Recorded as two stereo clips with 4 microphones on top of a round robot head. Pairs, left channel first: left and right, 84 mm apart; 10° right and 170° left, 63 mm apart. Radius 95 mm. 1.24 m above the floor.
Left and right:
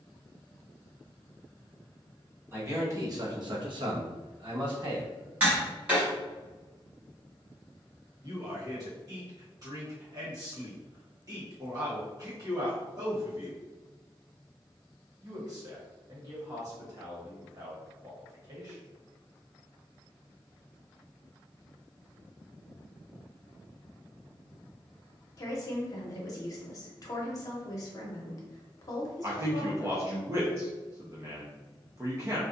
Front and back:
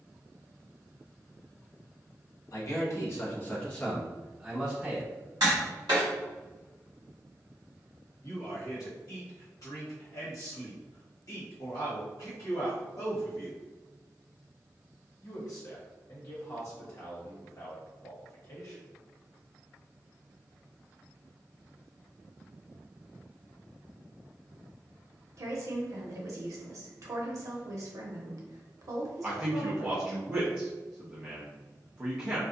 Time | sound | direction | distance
2.5 | a man speaking | 30° right | 1.0 m
5.4 | tapping | 155° right | 1.2 m
8.2 | a man speaking | 45° right | 1.2 m
15.2 | a man speaking | 45° right | 1.2 m
25.4 | a woman speaking | 140° left | 0.8 m
29.2 | a man speaking | 125° right | 0.7 m